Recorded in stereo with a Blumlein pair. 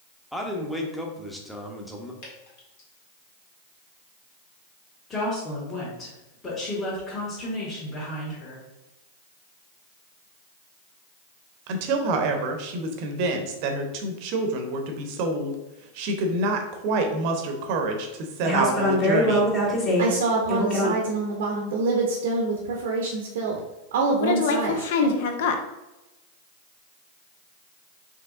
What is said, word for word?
I didn't wake up this time until... No Jocelyn went, but she left consternation behind her. Until, however, she was convinced that her two children were to be sold, she could not quite muster courage to set out on the journey. Well without his aid. I saw upon the sides and on the bottom the livid stone with perforations filled. All of what a delightful hand you have got.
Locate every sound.
0.3 s a man speaking: straight ahead, 1.0 m
2.2 s dripping: 50° left, 1.7 m
5.1 s a woman speaking: 20° left, 1.8 m
11.7 s a woman speaking: 45° right, 0.8 m
18.4 s a woman speaking: 30° left, 1.9 m
20.0 s a woman speaking: 55° right, 0.7 m
24.2 s a woman speaking: 55° left, 0.7 m